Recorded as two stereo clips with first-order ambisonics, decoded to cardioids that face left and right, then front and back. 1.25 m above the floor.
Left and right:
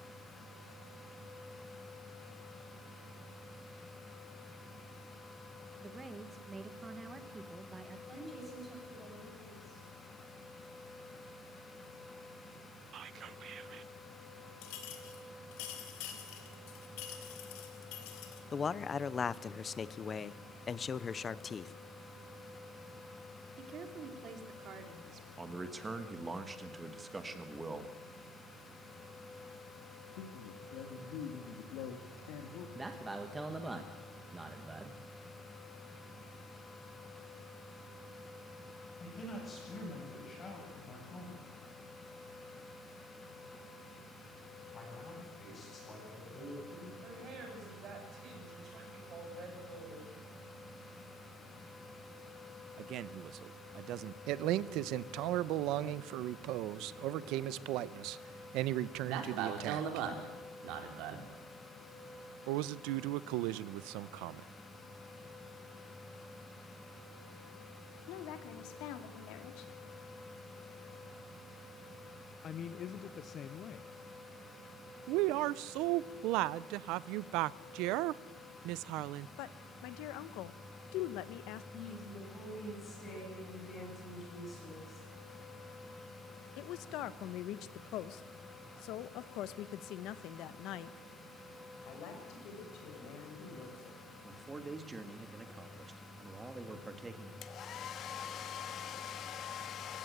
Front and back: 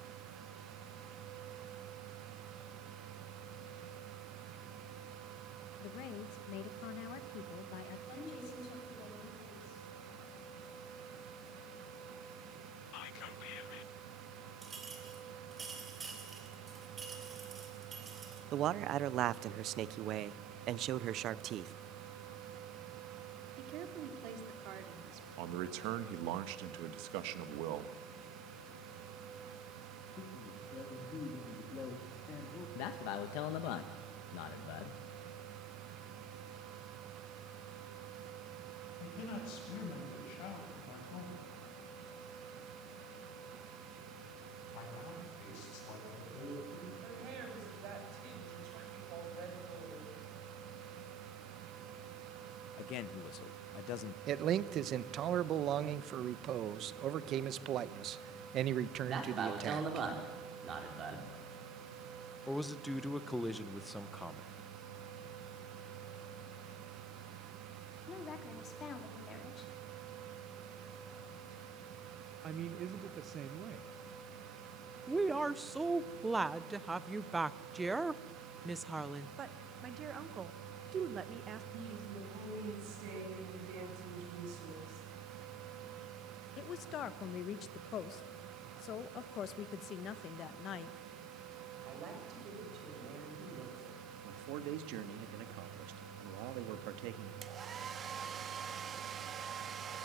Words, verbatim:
The raids made upon our people by a then Jason took the role of priest. I can hear it. The water adder laughed in her snaky way and showed her sharp teeth. He carefully placed the card in his... On the return, he launched into a discussion of will. That's what I was telling the bunch, nodded Bud. I cannot spearman the shower in my home. My mom tastes like a little. Her hair is that tinge which might be called red gold. Again he whistled. A dozen. At length his intolerable longing for repose overcame his politeness, and he returned That's to the attack. Telling the bunch, nodded Bud. Or was it due to a collision with some comet? No record was found of the marriage. I mean, isn't it the same way? We are so glad to have you back, dear Miss Harlan. But, my dear uncle, do let me ask you. It was dark when we reached the coast, so of course we could see nothing that night. I like to give it to a man who knows it. When four days' journey had been accomplished, and while they were partaking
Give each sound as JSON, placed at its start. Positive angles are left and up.
{"t": 5.8, "sound": "a woman speaking", "azimuth_deg": -15, "distance_m": 1.6}
{"t": 8.1, "sound": "a woman speaking", "azimuth_deg": -5, "distance_m": 8.0}
{"t": 12.9, "sound": "whispering", "azimuth_deg": -30, "distance_m": 0.6}
{"t": 14.6, "sound": "a clink", "azimuth_deg": 105, "distance_m": 3.5}
{"t": 18.5, "sound": "a man speaking", "azimuth_deg": 155, "distance_m": 0.6}
{"t": 23.6, "sound": "a woman speaking", "azimuth_deg": -145, "distance_m": 3.0}
{"t": 25.4, "sound": "a man speaking", "azimuth_deg": -170, "distance_m": 1.3}
{"t": 30.2, "sound": "a man speaking", "azimuth_deg": 65, "distance_m": 2.5}
{"t": 32.8, "sound": "a man speaking", "azimuth_deg": -10, "distance_m": 1.3}
{"t": 39.0, "sound": "a man speaking", "azimuth_deg": 20, "distance_m": 8.5}
{"t": 44.7, "sound": "a man speaking", "azimuth_deg": 20, "distance_m": 9.5}
{"t": 47.0, "sound": "a woman speaking", "azimuth_deg": -145, "distance_m": 9.0}
{"t": 52.8, "sound": "a man speaking", "azimuth_deg": -40, "distance_m": 0.6}
{"t": 54.3, "sound": "a man speaking", "azimuth_deg": -125, "distance_m": 0.8}
{"t": 59.1, "sound": "a man speaking", "azimuth_deg": -120, "distance_m": 4.0}
{"t": 62.5, "sound": "a man speaking", "azimuth_deg": -85, "distance_m": 0.7}
{"t": 68.1, "sound": "a woman speaking", "azimuth_deg": 65, "distance_m": 2.5}
{"t": 72.4, "sound": "a man speaking", "azimuth_deg": 135, "distance_m": 0.6}
{"t": 75.1, "sound": "a woman speaking", "azimuth_deg": -100, "distance_m": 0.6}
{"t": 79.4, "sound": "a woman speaking", "azimuth_deg": 115, "distance_m": 1.2}
{"t": 81.7, "sound": "a woman speaking", "azimuth_deg": 160, "distance_m": 9.0}
{"t": 86.6, "sound": "a woman speaking", "azimuth_deg": 50, "distance_m": 1.0}
{"t": 91.8, "sound": "a woman speaking", "azimuth_deg": 130, "distance_m": 5.5}
{"t": 94.2, "sound": "a man speaking", "azimuth_deg": -165, "distance_m": 1.6}
{"t": 97.4, "sound": "a hair dryer", "azimuth_deg": 125, "distance_m": 0.8}